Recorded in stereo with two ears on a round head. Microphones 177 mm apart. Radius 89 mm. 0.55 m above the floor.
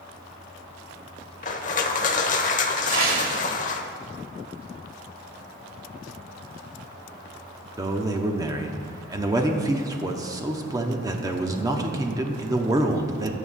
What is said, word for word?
So they were married, and the wedding feast was so splendid that there was not a kingdom in the world that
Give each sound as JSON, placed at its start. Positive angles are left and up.
{"t": 1.4, "sound": "crushing", "side_deg": 40, "distance_m": 0.9}
{"t": 2.8, "sound": "a whoosh", "side_deg": -70, "distance_m": 1.8}
{"t": 7.8, "sound": "a man speaking", "side_deg": -20, "distance_m": 0.9}